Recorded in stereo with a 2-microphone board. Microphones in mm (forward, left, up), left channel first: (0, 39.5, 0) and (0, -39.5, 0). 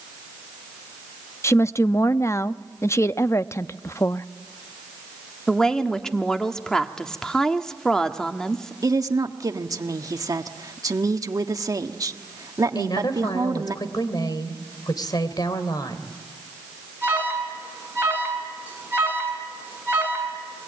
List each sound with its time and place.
1.4 s a woman speaking: 35° left (ahead or behind), 0.5 m
5.5 s a woman speaking: 10° left (ahead or behind), 1.3 m
8.8 s a woman speaking: 50° right (ahead or behind), 1.3 m
12.8 s a woman speaking: 60° left (ahead or behind), 2.5 m
17.0 s an alarm: 25° right (ahead or behind), 8 m